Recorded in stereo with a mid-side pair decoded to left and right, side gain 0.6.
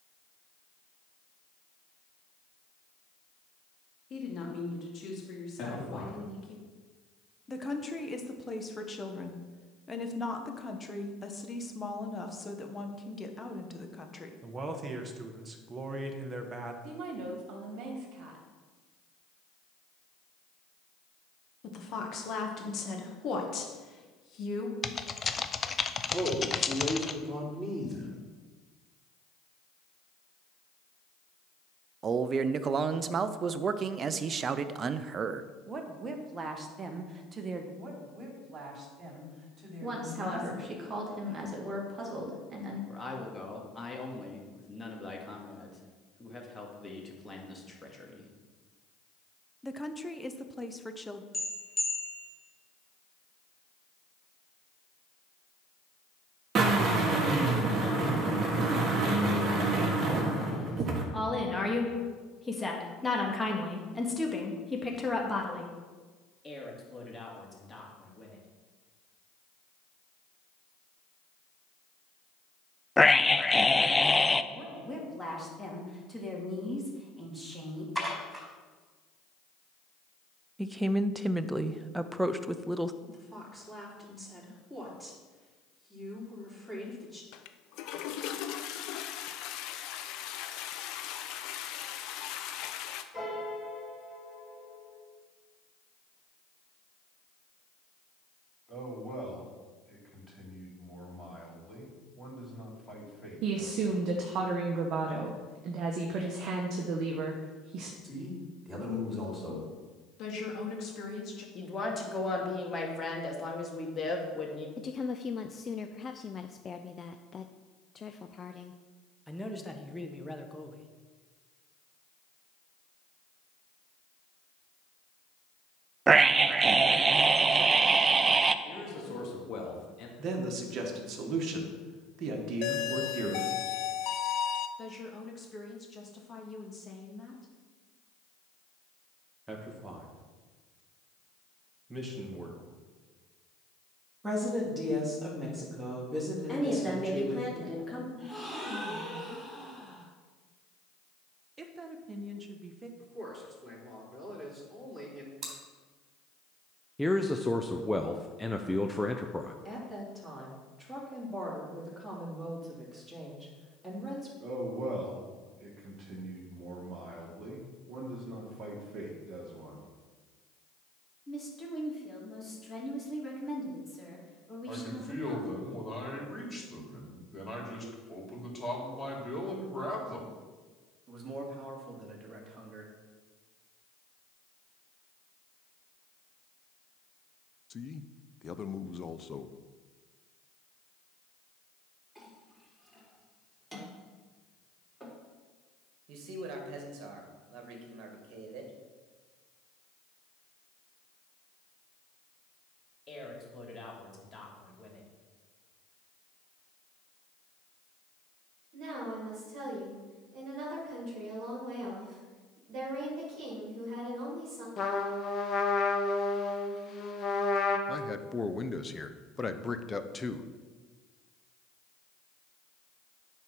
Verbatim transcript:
The country is the place for children, and if not the country, a city small enough so that one can get out into the country. The wealthier students gloried in their bad. See my notes on the Manx cat. But the fox laughed and said, "What? You?" "Oh, she lays it upon me then." Olvir Nicolon's mouth was working as he shouted unheard. What whiplashed them to their... What whiplashed them to their... Once, however, she called him, as it were, puzzled, and then... "Where I will go, I only, with none of thy comrades, who have helped thee to plan this treachery." The country is the place for children. "All in, are you?" he said, not unkindly, and stooping, he picked her up bodily. Air exploded outwards and Doc went with it. What whiplashed them to their knees in shame? He came in timidly, approached with little... The fox laughed and said, "What? You were afraid of the... Ch "Oh, well," it continued more mildly, "one does not fight fate." He assumed a tottering bravado, and as he put his hand to the lever, he... See, the other moves also. Does your own experience... You'd want to go on being my friend as long as we live, wouldn't you? Had you come a few months sooner, perhaps you might have spared me that, that dreadful parting. I noticed that he greeted me rather coldly. Then the suggested solution, the idea or theory. Does your own experience justify you in saying that? Chapter five. Mission Work. President Diaz of Mexico visited... Any of them may be planted in company. If that opinion should be fit... Of course, explained Longbill, it is only in... Here is a source of wealth and a field for enterprise. At that time, truck and barter were the common modes of exchange, and rents... Oh, well, it continued more mildly. One does not fight fate, does one? Mister Wingfield most strenuously recommended it, sir, or we I can feel them when I reach them, and then I just open the top of my bill and grab them. It was more powerful than a direct hunger. See, the other moves also. You see what our peasants are, Lavriky Marvikevich. Air exploded outwards and Doc went with it. Now I must tell you, in another country a long way off, there reigned a king who had an only son. I had four windows here, but I bricked up two.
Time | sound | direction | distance
4.1 | a woman speaking | 45° left | 2.5 m
5.6 | a man speaking | 55° left | 2.5 m
7.5 | a woman speaking | 20° left | 1.5 m
14.4 | a man speaking | 30° right | 1.3 m
16.8 | a woman speaking | 65° right | 2.5 m
21.6 | a woman speaking | 50° left | 2 m
24.8 | typing on a keyboard | 25° left | 0.6 m
26.1 | a man speaking | 5° right | 4 m
32.0 | a man speaking | 40° right | 0.6 m
35.7 | a woman speaking | 35° right | 1.4 m
37.8 | a woman speaking | 40° right | 3.5 m
39.8 | a woman speaking | 40° right | 2.5 m
42.9 | a man speaking | 15° left | 2 m
49.6 | a woman speaking | 5° left | 0.9 m
51.3 | a bell | 5° left | 1.9 m
56.5 | a drill | 45° right | 2.5 m
61.1 | a woman speaking | 10° left | 1.8 m
66.4 | a man speaking | 15° left | 3 m
73.0 | a scream | 10° left | 0.6 m
74.5 | a woman speaking | 5° left | 3 m
78.0 | dishes clattering | 5° right | 4.5 m
80.6 | a woman speaking | 10° right | 0.6 m
83.0 | a woman speaking | 5° right | 4 m
87.3 | a toilet flushing | 70° left | 0.7 m
93.1 | a piano | 5° right | 4 m
98.7 | a man speaking | straight ahead | 4 m
103.4 | a woman speaking | 60° right | 1.0 m
108.0 | a man speaking | 5° right | 4 m
110.2 | a woman speaking | 60° left | 2.5 m
111.5 | a woman speaking | 25° left | 2.5 m
114.8 | a woman speaking | 30° left | 0.5 m
119.3 | a man speaking | 5° left | 1.2 m
126.1 | a scream | 30° right | 0.6 m
128.7 | a man speaking | 60° left | 2 m
130.2 | a man speaking | 55° right | 1.8 m
132.6 | a doorbell | 70° left | 0.6 m
134.8 | a woman speaking | 25° left | 2.5 m
139.5 | a man speaking | 15° right | 2.5 m
144.2 | a woman speaking | 15° right | 2.5 m
146.5 | a woman speaking | 10° left | 2.5 m
148.2 | a gasp | 5° right | 4.5 m
151.6 | a woman speaking | 25° right | 1.3 m
153.0 | a man speaking | 5° right | 4 m
155.4 | chewing | 45° right | 3.5 m
157.0 | a man speaking | straight ahead | 0.6 m
159.7 | a woman speaking | 15° right | 3.5 m
164.4 | a man speaking | 55° right | 1.8 m
171.3 | a woman speaking | 15° left | 3 m
174.7 | a man speaking | 10° left | 3.5 m
181.1 | a man speaking | 40° right | 2.5 m
187.7 | a man speaking | 35° left | 0.7 m
192.2 | a clink | 5° right | 4 m
196.1 | a man speaking | 70° right | 1.8 m
203.1 | a man speaking | 30° left | 3 m
208.7 | a woman speaking | 60° right | 2 m
214.8 | a trumpet | 40° left | 1.3 m
217.9 | a man speaking | 20° left | 0.8 m